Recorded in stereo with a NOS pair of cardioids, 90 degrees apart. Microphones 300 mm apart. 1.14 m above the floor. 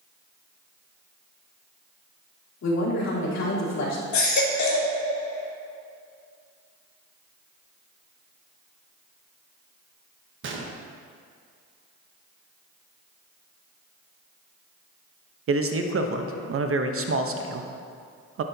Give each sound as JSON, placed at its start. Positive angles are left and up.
{"t": 2.6, "sound": "a woman speaking", "azimuth_deg": 60, "distance_m": 3.5}
{"t": 4.1, "sound": "a baby crying", "azimuth_deg": 65, "distance_m": 1.5}
{"t": 10.4, "sound": "a gunshot", "azimuth_deg": -45, "distance_m": 1.3}
{"t": 15.5, "sound": "a man speaking", "azimuth_deg": -45, "distance_m": 0.9}